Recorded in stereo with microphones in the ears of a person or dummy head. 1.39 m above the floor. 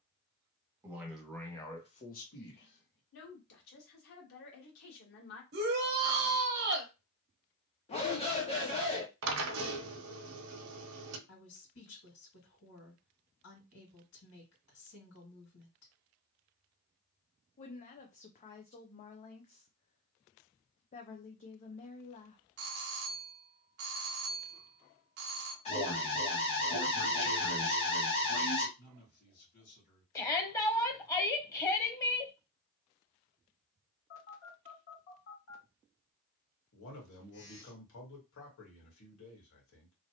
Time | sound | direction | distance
0.8 | a man speaking | 15° right (ahead or behind) | 1.3 m
3.1 | a woman speaking | 60° left (ahead or behind) | 1.2 m
5.5 | a shout | 55° right (ahead or behind) | 0.9 m
7.9 | a shout | 30° left (ahead or behind) | 0.7 m
9.2 | a drill | 85° right | 0.8 m
11.3 | a woman speaking | 70° left (ahead or behind) | 2 m
17.6 | a woman speaking | 40° left (ahead or behind) | 0.6 m
22.6 | a doorbell | 55° right (ahead or behind) | 0.7 m
25.6 | an alarm | 35° left (ahead or behind) | 1.2 m
28.8 | a man speaking | 70° left (ahead or behind) | 2.0 m
30.1 | a shout | 20° left (ahead or behind) | 0.8 m
34.1 | a phone buzzing | 55° left (ahead or behind) | 1.5 m
36.7 | a man speaking | 70° left (ahead or behind) | 1.7 m